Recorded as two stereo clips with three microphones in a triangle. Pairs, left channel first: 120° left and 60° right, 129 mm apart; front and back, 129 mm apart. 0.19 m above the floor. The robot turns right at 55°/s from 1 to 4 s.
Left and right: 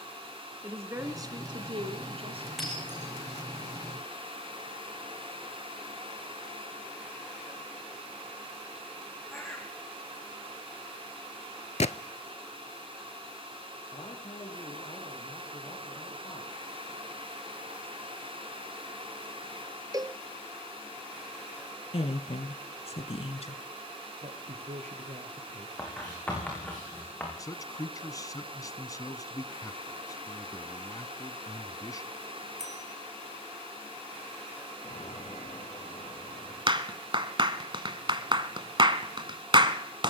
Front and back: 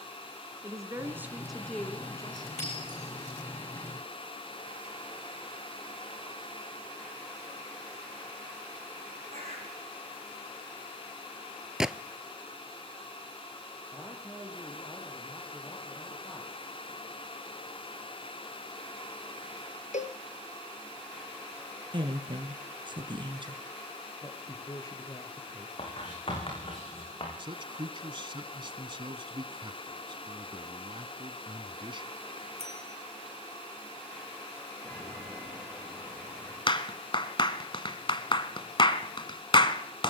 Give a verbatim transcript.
It is very sweet to do, just anything, said the angel. But before she began to pray, such creatures sentence themselves to be captives by their rapid ambition.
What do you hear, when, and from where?
0.6 s a woman speaking: 120° right, 2.5 m; by 2.5 s 40° right, 2.5 m
2.6 s breaking glass: 30° left, 9 m; by 3.0 s 55° left, 9 m
9.3 s a bird: 150° right, 3 m
11.8 s a gunshot: 95° left, 0.7 m
13.9 s a man speaking: 75° left, 6 m
19.9 s a cowbell: straight ahead, 1.8 m
21.9 s a woman speaking: 140° left, 1.9 m
24.2 s a man speaking: 60° right, 4.5 m
25.8 s writing: 40° left, 9 m
27.4 s a man speaking: 165° left, 1.5 m
32.6 s a bell: 145° left, 6 m
34.8 s a chime: 80° left, 9 m
36.7 s a clap: 30° right, 1.3 m